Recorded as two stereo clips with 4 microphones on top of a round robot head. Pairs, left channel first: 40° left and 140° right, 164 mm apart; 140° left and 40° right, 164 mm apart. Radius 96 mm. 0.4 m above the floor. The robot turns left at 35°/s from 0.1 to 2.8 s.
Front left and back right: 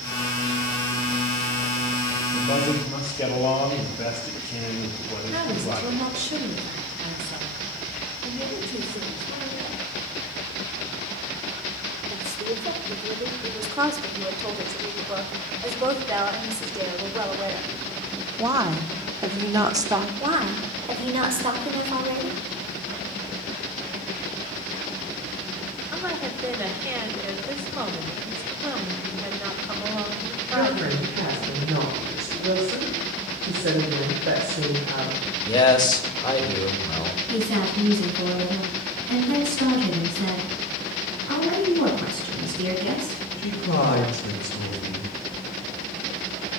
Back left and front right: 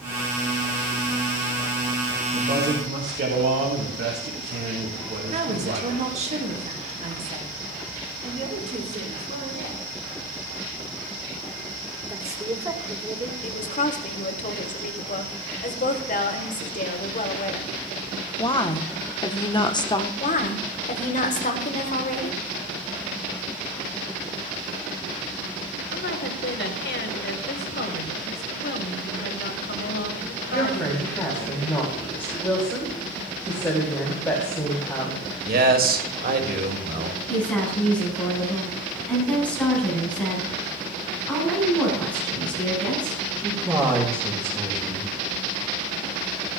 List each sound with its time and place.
2.3 s a man speaking: 10° right, 2.5 m; by 6.0 s 25° right, 2.5 m
5.3 s a woman speaking: 90° right, 2.5 m
8.2 s a woman speaking: 90° right, 4.5 m
12.1 s a woman speaking: 105° right, 1.6 m
13.4 s a woman speaking: 160° left, 1.8 m
18.4 s a woman speaking: 175° left, 1.0 m
20.2 s a woman speaking: 170° left, 2 m
25.9 s a woman speaking: 145° left, 2.5 m
30.5 s a woman speaking: 145° right, 2.5 m
35.5 s a man speaking: 20° right, 2.0 m
37.3 s a woman speaking: 140° right, 7.5 m
43.4 s a man speaking: 30° left, 3.5 m